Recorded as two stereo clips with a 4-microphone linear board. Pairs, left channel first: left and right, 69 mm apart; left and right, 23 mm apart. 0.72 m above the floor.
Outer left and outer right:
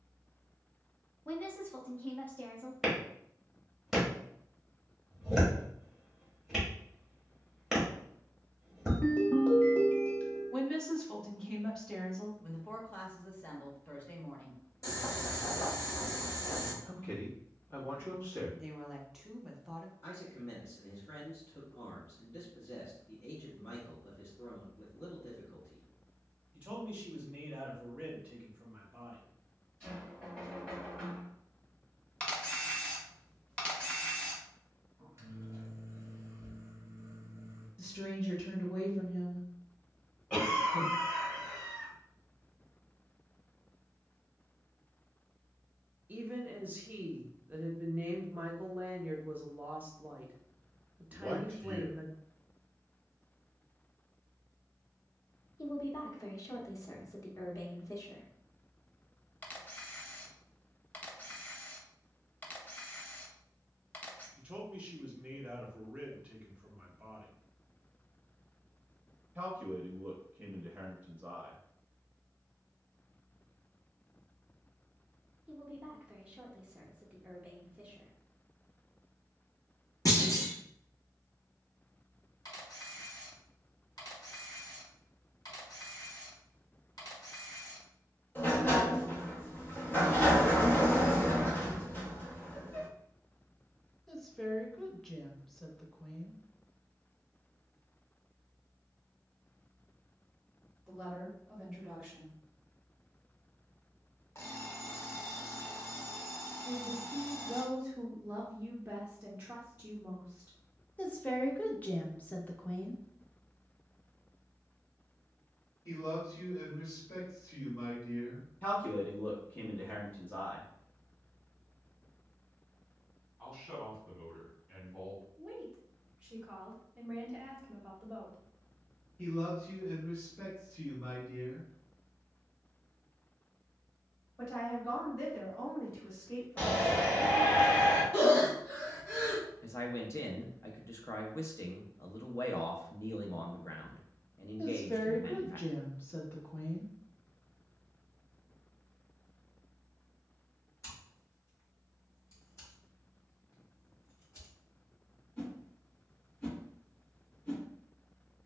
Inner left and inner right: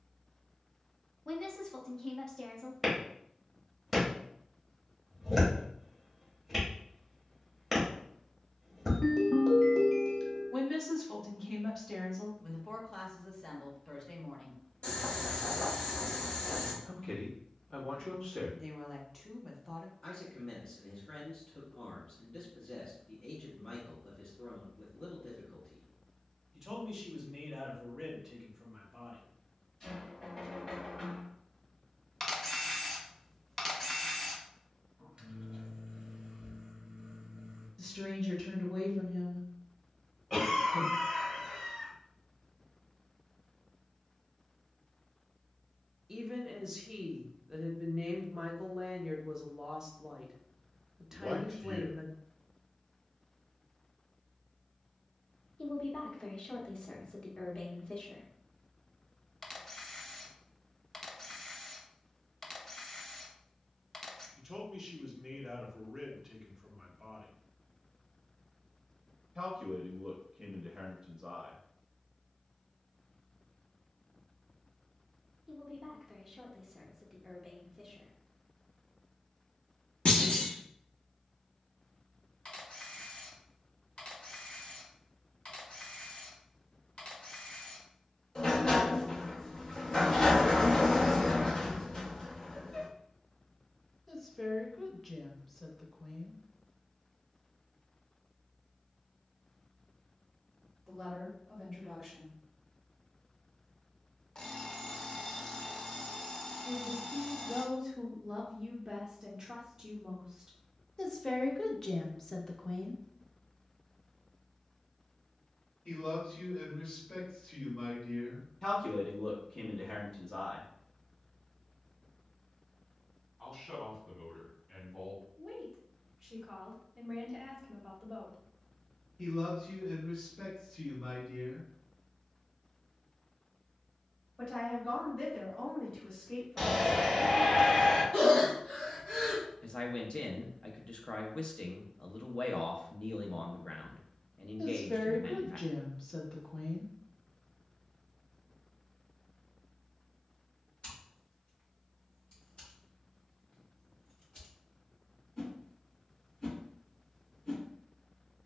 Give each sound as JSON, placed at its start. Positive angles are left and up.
{"t": 1.2, "sound": "a woman speaking", "side_deg": 25, "distance_m": 0.8}
{"t": 2.8, "sound": "a clap", "side_deg": -5, "distance_m": 1.1}
{"t": 8.9, "sound": "a ringtone", "side_deg": 25, "distance_m": 0.6}
{"t": 10.5, "sound": "a woman speaking", "side_deg": 10, "distance_m": 0.8}
{"t": 12.4, "sound": "a woman speaking", "side_deg": 25, "distance_m": 0.8}
{"t": 14.8, "sound": "boiling", "side_deg": 55, "distance_m": 1.3}
{"t": 16.8, "sound": "a man speaking", "side_deg": 30, "distance_m": 1.2}
{"t": 18.6, "sound": "a woman speaking", "side_deg": -5, "distance_m": 0.7}
{"t": 20.0, "sound": "a man speaking", "side_deg": 40, "distance_m": 1.0}
{"t": 26.5, "sound": "a man speaking", "side_deg": -20, "distance_m": 1.1}
{"t": 29.8, "sound": "knocking", "side_deg": 20, "distance_m": 1.9}
{"t": 32.2, "sound": "a camera shutter", "side_deg": 20, "distance_m": 0.7}
{"t": 35.0, "sound": "a microwave", "side_deg": -40, "distance_m": 1.1}
{"t": 37.8, "sound": "a woman speaking", "side_deg": 35, "distance_m": 0.9}
{"t": 40.3, "sound": "a cough", "side_deg": 15, "distance_m": 1.5}
{"t": 46.1, "sound": "a woman speaking", "side_deg": -25, "distance_m": 0.6}
{"t": 51.1, "sound": "a man speaking", "side_deg": 10, "distance_m": 1.9}
{"t": 55.6, "sound": "a woman speaking", "side_deg": 50, "distance_m": 0.9}
{"t": 59.4, "sound": "a camera shutter", "side_deg": 25, "distance_m": 0.5}
{"t": 64.4, "sound": "a man speaking", "side_deg": -15, "distance_m": 0.7}
{"t": 69.3, "sound": "a man speaking", "side_deg": -20, "distance_m": 0.6}
{"t": 75.5, "sound": "a woman speaking", "side_deg": -15, "distance_m": 0.8}
{"t": 80.0, "sound": "a clunk", "side_deg": 55, "distance_m": 1.0}
{"t": 82.5, "sound": "a camera shutter", "side_deg": 65, "distance_m": 1.2}
{"t": 88.3, "sound": "a sliding door", "side_deg": 30, "distance_m": 0.6}
{"t": 94.1, "sound": "a woman speaking", "side_deg": 5, "distance_m": 0.7}
{"t": 100.9, "sound": "a woman speaking", "side_deg": -10, "distance_m": 1.1}
{"t": 104.3, "sound": "an alarm clock", "side_deg": 35, "distance_m": 0.7}
{"t": 106.7, "sound": "a woman speaking", "side_deg": -20, "distance_m": 0.7}
{"t": 111.0, "sound": "a woman speaking", "side_deg": 20, "distance_m": 0.6}
{"t": 115.8, "sound": "a man speaking", "side_deg": 50, "distance_m": 1.5}
{"t": 118.6, "sound": "a man speaking", "side_deg": 25, "distance_m": 1.1}
{"t": 123.4, "sound": "a man speaking", "side_deg": 10, "distance_m": 1.5}
{"t": 125.4, "sound": "a woman speaking", "side_deg": -15, "distance_m": 0.9}
{"t": 129.2, "sound": "a man speaking", "side_deg": 20, "distance_m": 0.9}
{"t": 134.4, "sound": "a woman speaking", "side_deg": 35, "distance_m": 1.3}
{"t": 136.6, "sound": "a shout", "side_deg": 25, "distance_m": 1.4}
{"t": 138.1, "sound": "breathing", "side_deg": 35, "distance_m": 2.0}
{"t": 139.6, "sound": "a man speaking", "side_deg": 40, "distance_m": 0.6}
{"t": 144.6, "sound": "a woman speaking", "side_deg": 30, "distance_m": 0.8}
{"t": 150.8, "sound": "scissors", "side_deg": 50, "distance_m": 1.8}
{"t": 155.4, "sound": "a whoosh", "side_deg": 25, "distance_m": 1.5}